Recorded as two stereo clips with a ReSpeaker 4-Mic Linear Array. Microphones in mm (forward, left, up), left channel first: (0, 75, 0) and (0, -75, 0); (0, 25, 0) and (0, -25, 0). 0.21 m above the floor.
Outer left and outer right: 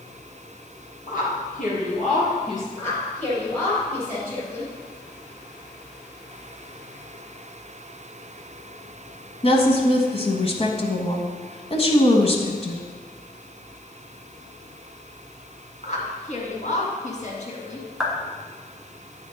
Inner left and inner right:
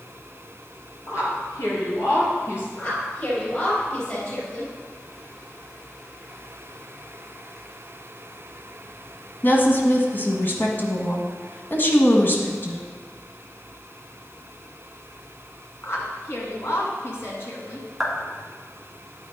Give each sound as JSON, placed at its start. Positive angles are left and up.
{"t": 1.1, "sound": "a woman speaking", "side_deg": 65, "distance_m": 3.5}
{"t": 2.8, "sound": "a woman speaking", "side_deg": 50, "distance_m": 4.5}
{"t": 9.4, "sound": "a woman speaking", "side_deg": 40, "distance_m": 1.4}
{"t": 15.8, "sound": "a woman speaking", "side_deg": 55, "distance_m": 2.5}
{"t": 18.0, "sound": "a clap", "side_deg": -5, "distance_m": 1.8}